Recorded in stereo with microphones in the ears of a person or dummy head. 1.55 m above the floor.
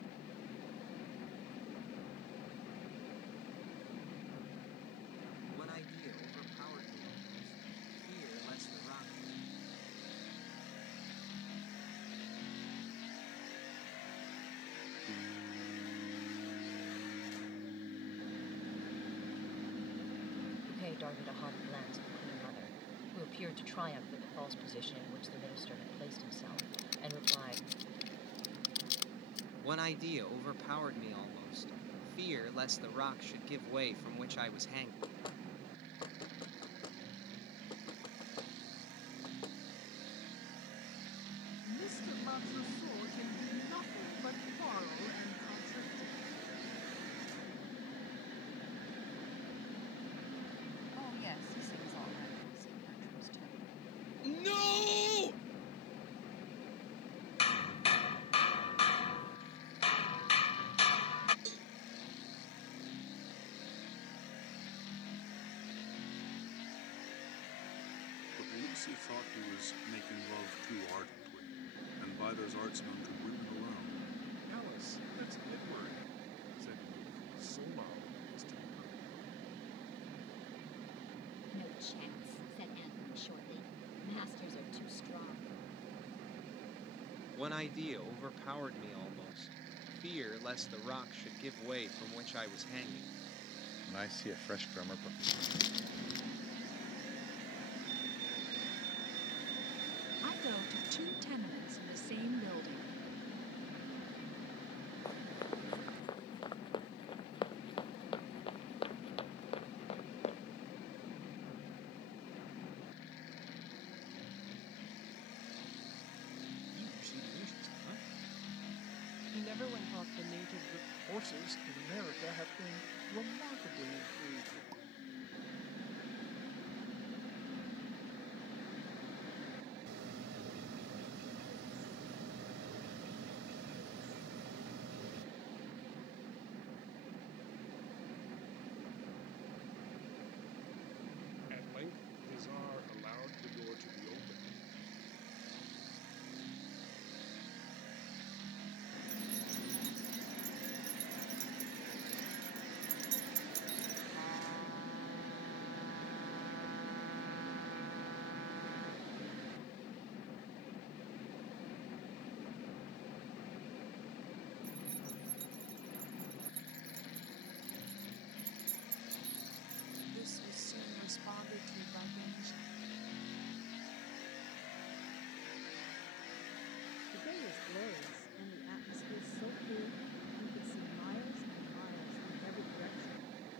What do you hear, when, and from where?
5.5 s a man speaking: 70° left (ahead or behind)
15.1 s singing: 20° right (ahead or behind)
20.7 s a woman speaking: 5° left (ahead or behind)
26.6 s a crack: 60° left (ahead or behind)
29.6 s a man speaking: 60° right (ahead or behind)
35.0 s knocking: 25° left (ahead or behind)
41.6 s a woman speaking: 70° left (ahead or behind)
51.0 s a woman speaking: 15° left (ahead or behind)
54.2 s a shout: 40° left (ahead or behind)
57.4 s hammering: 35° left (ahead or behind)
61.5 s a cowbell: 40° right (ahead or behind)
68.4 s a man speaking: 60° left (ahead or behind)
74.5 s a man speaking: 60° right (ahead or behind)
81.5 s a woman speaking: 35° left (ahead or behind)
87.4 s a man speaking: centre (ahead or behind)
93.9 s a man speaking: centre (ahead or behind)
95.2 s crumpling: 25° left (ahead or behind)
97.9 s a fire alarm: 50° right (ahead or behind)
100.2 s a woman speaking: 65° right (ahead or behind)
105.0 s running footsteps: 20° left (ahead or behind); by 110.4 s 35° left (ahead or behind)
116.7 s a man speaking: 45° right (ahead or behind)
119.3 s a woman speaking: centre (ahead or behind)
120.9 s a man speaking: centre (ahead or behind)
124.7 s a pop: 20° right (ahead or behind)
129.9 s a bird: 60° right (ahead or behind)
141.5 s a man speaking: 45° right (ahead or behind)
149.1 s keys jangling: 75° right (ahead or behind)
154.1 s a trumpet: 60° right (ahead or behind)
164.6 s keys jangling: 30° right (ahead or behind)
170.1 s a woman speaking: 80° right
177.1 s a woman speaking: 60° left (ahead or behind)